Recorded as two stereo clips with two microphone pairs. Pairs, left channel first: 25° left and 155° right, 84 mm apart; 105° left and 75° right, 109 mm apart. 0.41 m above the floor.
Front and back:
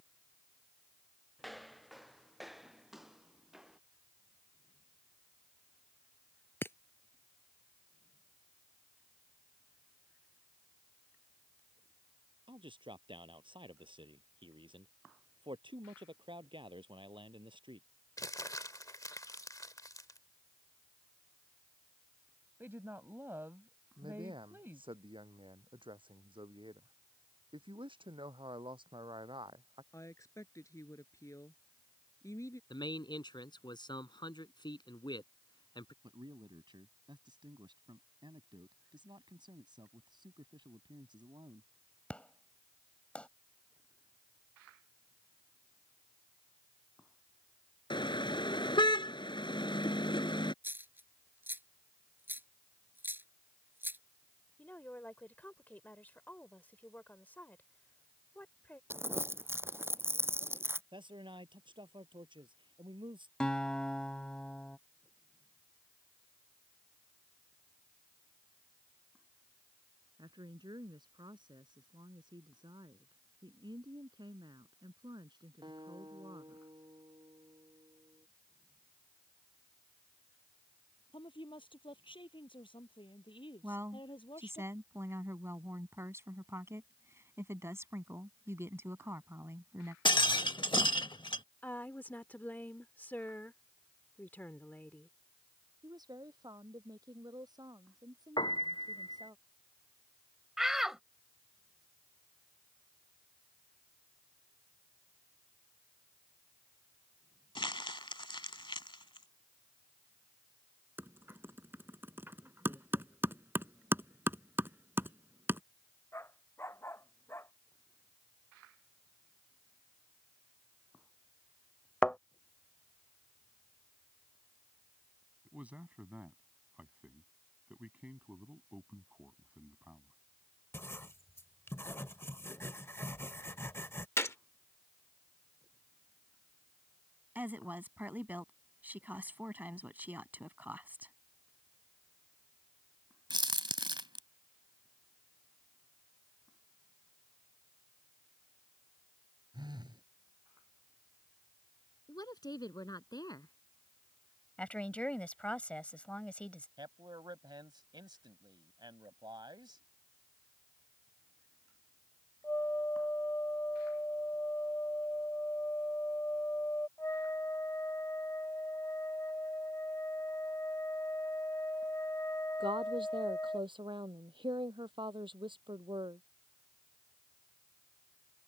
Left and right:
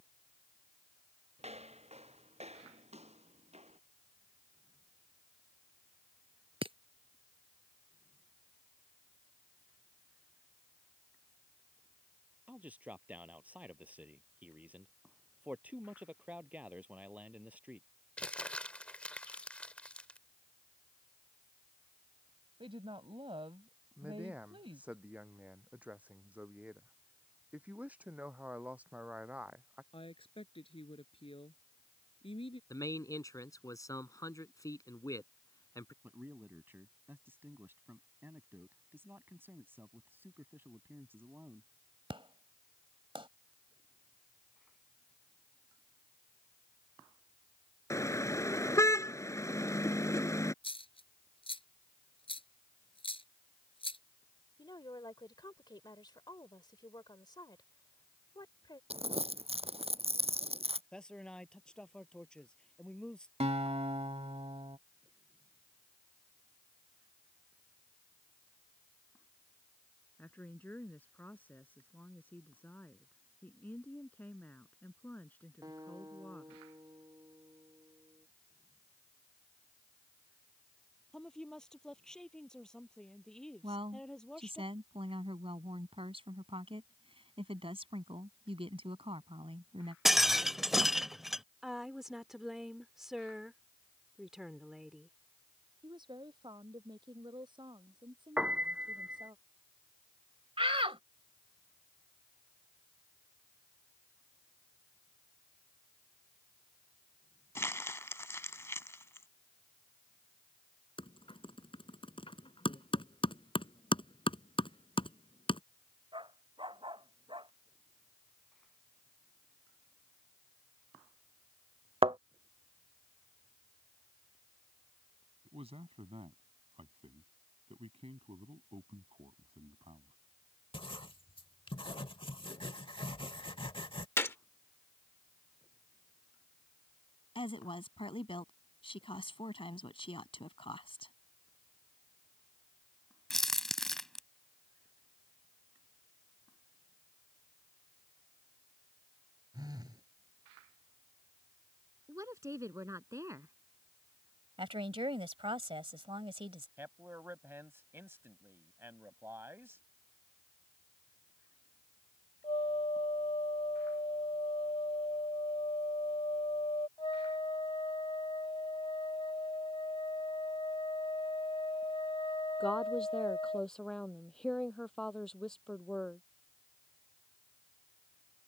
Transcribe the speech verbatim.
I'll just drop down outside of the city, he reasoned, for too much of a crowd gathers when I land in the street. They did not love, Madame, they said the young man, addressing Zobeida, if you wish to know how I lost my right eye, I... I expected he would appeal. Immediately. The main entrance was some hundred feet in width, and but real literature, as distinguished from anecdote, does not concern itself with superficial appearances alone. You know you are likely to complicate matters for all of us if you work on the side. What pre- Professor and I touched off our torches, and we moved... After enduring this process as long as he desired, the Indian came out and plunged into the cold water. Some of you must have left shavings or something in the eaves. Well, and it has washed she said, pulling out her well-worn purse from her pocket. If it does sprinkle, you get into a car, Polly. Remember. I was not to blame, sir, returned the lady. He was very fond of making little songs and singing them to himself. Ow! It was after that, I think, that we came to a little open court within the palace. As it was partly built, she cost four times what she ought to have cost. What if David were not there? After enduring this process as long as he does... Kepler repents instantly and replies... God was there close around them, hearing her father's whispered word.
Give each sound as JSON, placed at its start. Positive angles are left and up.
{"t": 1.4, "sound": "footsteps", "azimuth_deg": -65}
{"t": 6.6, "sound": "breaking glass", "azimuth_deg": -40}
{"t": 12.5, "sound": "a man speaking", "azimuth_deg": -150}
{"t": 18.2, "sound": "crumpling", "azimuth_deg": 30}
{"t": 22.6, "sound": "a woman speaking", "azimuth_deg": -100}
{"t": 24.0, "sound": "a man speaking", "azimuth_deg": -150}
{"t": 29.9, "sound": "a woman speaking", "azimuth_deg": 75}
{"t": 32.7, "sound": "a man speaking", "azimuth_deg": 45}
{"t": 36.0, "sound": "a man speaking", "azimuth_deg": -145}
{"t": 42.1, "sound": "an explosion", "azimuth_deg": -50}
{"t": 47.9, "sound": "a car horn", "azimuth_deg": 45}
{"t": 50.6, "sound": "a dropped coin", "azimuth_deg": 140}
{"t": 54.6, "sound": "a woman speaking", "azimuth_deg": 85}
{"t": 58.9, "sound": "crumpling", "azimuth_deg": -95}
{"t": 60.9, "sound": "a man speaking", "azimuth_deg": -170}
{"t": 63.4, "sound": "a guitar", "azimuth_deg": -60}
{"t": 70.2, "sound": "a woman speaking", "azimuth_deg": 180}
{"t": 75.6, "sound": "a guitar", "azimuth_deg": -130}
{"t": 81.1, "sound": "a woman speaking", "azimuth_deg": 20}
{"t": 83.6, "sound": "a woman speaking", "azimuth_deg": -100}
{"t": 90.0, "sound": "a rattle", "azimuth_deg": 10}
{"t": 91.6, "sound": "a woman speaking", "azimuth_deg": 0}
{"t": 95.8, "sound": "a woman speaking", "azimuth_deg": -120}
{"t": 98.4, "sound": "a piano", "azimuth_deg": 5}
{"t": 100.6, "sound": "a shout", "azimuth_deg": -75}
{"t": 107.5, "sound": "crumpling", "azimuth_deg": 35}
{"t": 111.0, "sound": "typing on a keyboard", "azimuth_deg": 140}
{"t": 116.1, "sound": "a dog barking", "azimuth_deg": -35}
{"t": 122.0, "sound": "a thud", "azimuth_deg": -55}
{"t": 125.5, "sound": "a man speaking", "azimuth_deg": -85}
{"t": 130.7, "sound": "writing", "azimuth_deg": 80}
{"t": 134.2, "sound": "a gunshot", "azimuth_deg": 50}
{"t": 137.3, "sound": "a woman speaking", "azimuth_deg": 135}
{"t": 143.3, "sound": "a crack", "azimuth_deg": -170}
{"t": 149.5, "sound": "a phone buzzing", "azimuth_deg": -125}
{"t": 152.1, "sound": "a woman speaking", "azimuth_deg": -15}
{"t": 154.6, "sound": "a woman speaking", "azimuth_deg": -50}
{"t": 156.8, "sound": "a man speaking", "azimuth_deg": -140}
{"t": 162.4, "sound": "a flute", "azimuth_deg": 85}
{"t": 167.0, "sound": "a flute", "azimuth_deg": 75}
{"t": 172.6, "sound": "a woman speaking", "azimuth_deg": -170}